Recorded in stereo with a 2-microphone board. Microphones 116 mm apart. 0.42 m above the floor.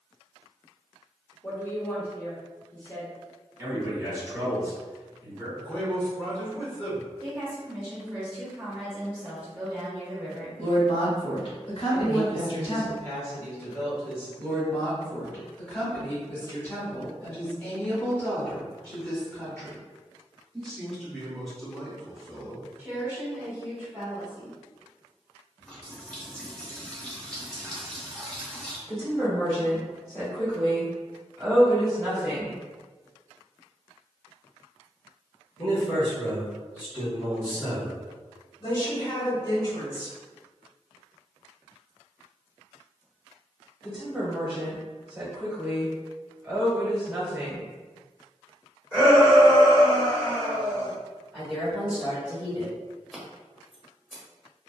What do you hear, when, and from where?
1.4 s a woman speaking: 20° left (ahead or behind), 0.7 m
3.6 s a man speaking: 30° right (ahead or behind), 1.6 m
5.6 s a man speaking: 20° left (ahead or behind), 1.1 m
7.2 s a woman speaking: 20° right (ahead or behind), 1.4 m
10.6 s a woman speaking: 45° left (ahead or behind), 1.1 m
11.9 s a woman speaking: 20° left (ahead or behind), 1.6 m
14.4 s a woman speaking: 10° left (ahead or behind), 1.1 m
20.5 s a man speaking: centre (ahead or behind), 0.7 m
22.8 s a woman speaking: 10° right (ahead or behind), 1.0 m
25.6 s a running tap: 5° left (ahead or behind), 0.9 m
28.9 s a woman speaking: 25° right (ahead or behind), 1.1 m
35.6 s a man speaking: 20° left (ahead or behind), 1.2 m
38.6 s a woman speaking: 40° left (ahead or behind), 1.6 m
43.8 s a woman speaking: 10° right (ahead or behind), 1.0 m
48.9 s a shout: 10° left (ahead or behind), 1.8 m
51.3 s a woman speaking: centre (ahead or behind), 1.5 m
53.1 s scissors: 5° right (ahead or behind), 0.6 m